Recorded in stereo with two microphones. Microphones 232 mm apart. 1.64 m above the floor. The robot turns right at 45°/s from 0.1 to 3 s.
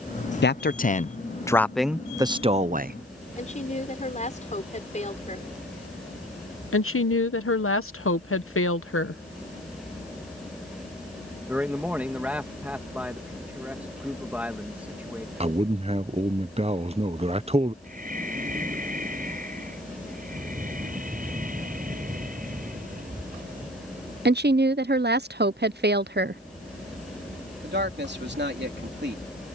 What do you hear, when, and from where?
0.4 s a man speaking: 120° left; by 3.0 s 130° right
3.4 s a woman speaking: 30° left (ahead or behind)
6.7 s a woman speaking: 65° left (ahead or behind)
11.5 s a man speaking: 5° right (ahead or behind)
15.4 s a man speaking: 25° right (ahead or behind)
17.8 s breathing: 35° right (ahead or behind)
24.2 s a woman speaking: 45° right (ahead or behind)
27.6 s a man speaking: 50° right (ahead or behind)